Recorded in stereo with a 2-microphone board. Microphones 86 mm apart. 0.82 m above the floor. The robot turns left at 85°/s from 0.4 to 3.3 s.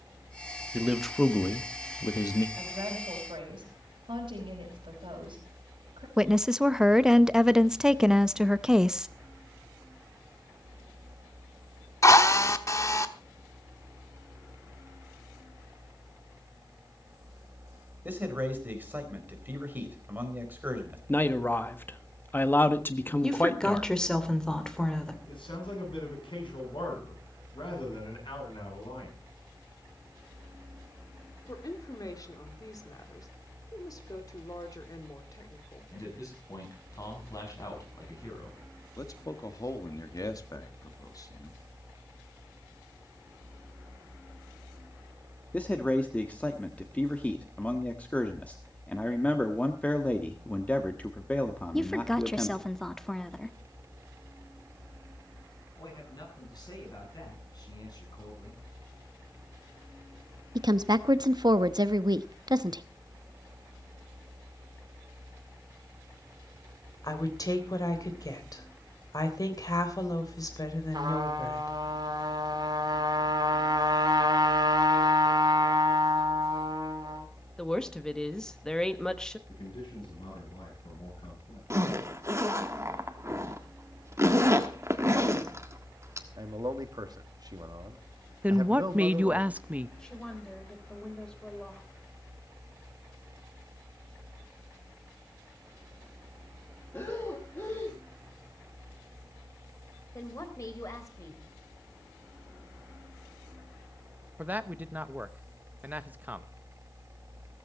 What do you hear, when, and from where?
0.7 s a man speaking: 155° right, 1.1 m; by 2.5 s 55° left, 1.1 m
2.6 s a woman speaking: 30° right, 5 m; by 6.1 s 95° right, 5 m
6.2 s a woman speaking: 5° right (ahead or behind), 0.6 m
12.0 s a drill: 40° left (ahead or behind), 1.2 m
18.1 s a man speaking: 25° right (ahead or behind), 4 m
21.1 s a man speaking: 25° left (ahead or behind), 1.3 m
23.2 s a woman speaking: 10° left (ahead or behind), 2.5 m
25.3 s a man speaking: 80° left, 8.5 m
31.5 s a woman speaking: 45° left (ahead or behind), 2.5 m
35.9 s a man speaking: 45° left (ahead or behind), 7 m
39.0 s a man speaking: 45° left (ahead or behind), 1.7 m
45.5 s a man speaking: 15° left (ahead or behind), 1.3 m
51.7 s a woman speaking: 5° left (ahead or behind), 1.1 m
55.8 s a man speaking: 55° left (ahead or behind), 8.5 m
60.5 s a woman speaking: 55° right (ahead or behind), 0.9 m
67.0 s a woman speaking: 45° left (ahead or behind), 3 m
70.9 s a trumpet: 55° right (ahead or behind), 3 m
77.6 s a woman speaking: 10° left (ahead or behind), 1.3 m
79.5 s a man speaking: 80° left, 8 m
81.7 s a zipper: 35° right (ahead or behind), 1.5 m
86.4 s a man speaking: 50° right (ahead or behind), 1.8 m
88.4 s a woman speaking: 15° right (ahead or behind), 0.5 m
90.0 s a woman speaking: 10° left (ahead or behind), 4 m
96.9 s breathing: 25° left (ahead or behind), 4.5 m
100.1 s a woman speaking: 40° left (ahead or behind), 3.5 m
104.4 s a man speaking: 20° right (ahead or behind), 1.0 m